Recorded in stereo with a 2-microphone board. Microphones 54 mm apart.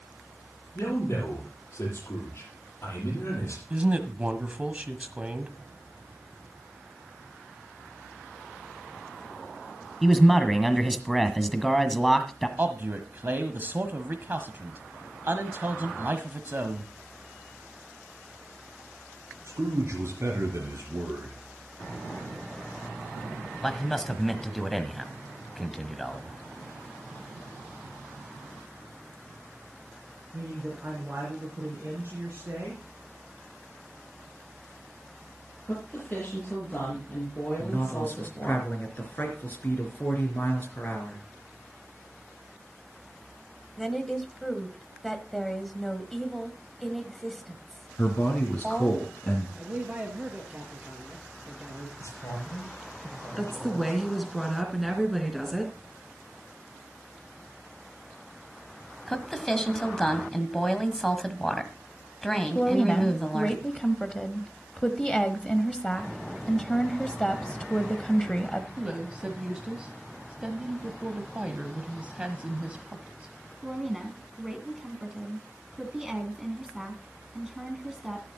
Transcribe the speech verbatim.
"No, no," said Scrooge. "I'm in earnest." "Isn't it wonderful?" she exclaimed. He was muttering under his breath as the guards locked the obdurate clay with a sort of recalcitrant, unintelligent life of its own. Scrooge was better than his word. "But he must have meant to do it anyhow," continued Oliver. "Meaning that I'm liable to put an end to your stay?" "Cook the fish until done and boil and salt Nautilus was traveling at the frightful speed of forty miles per hour. Then it is proved that there is no evil in existence." Her body was All cold and... I believe I have heard of Captain. That's the way he was brought up, and everybody does it. "Cook the fish until done in boiling salted water. Drain Gloria, and remove the larding." Greatly comforted, put the eggs in her sack and turned her steps toward the country of... "Hello," said Eustace, standing before the fire with his hands in his pockets. Florina, greatly comforted, put the eggs in her sack and turned her steps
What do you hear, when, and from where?
0.7 s a man speaking: 55° left (ahead or behind), 7 m
3.7 s a man speaking: 25° right (ahead or behind), 1.5 m
10.0 s a man speaking: 5° left (ahead or behind), 1.5 m
12.6 s a man speaking: 40° right (ahead or behind), 1.3 m
19.5 s a man speaking: 55° right (ahead or behind), 3.5 m
23.6 s a man speaking: 10° left (ahead or behind), 1.2 m
30.3 s a man speaking: 40° right (ahead or behind), 4.5 m
35.6 s a woman speaking: 30° left (ahead or behind), 6 m
37.6 s a man speaking: 35° left (ahead or behind), 3.5 m
43.8 s a woman speaking: 5° left (ahead or behind), 1.5 m
48.0 s a man speaking: 40° left (ahead or behind), 2 m
49.6 s a man speaking: 35° right (ahead or behind), 4 m
52.0 s a man speaking: 65° left (ahead or behind), 7 m
53.4 s a woman speaking: centre (ahead or behind), 3.5 m
59.1 s a woman speaking: 10° left (ahead or behind), 1.6 m
62.5 s a woman speaking: 20° left (ahead or behind), 0.9 m
68.8 s a woman speaking: 20° right (ahead or behind), 1.1 m
73.6 s a woman speaking: 15° right (ahead or behind), 2.5 m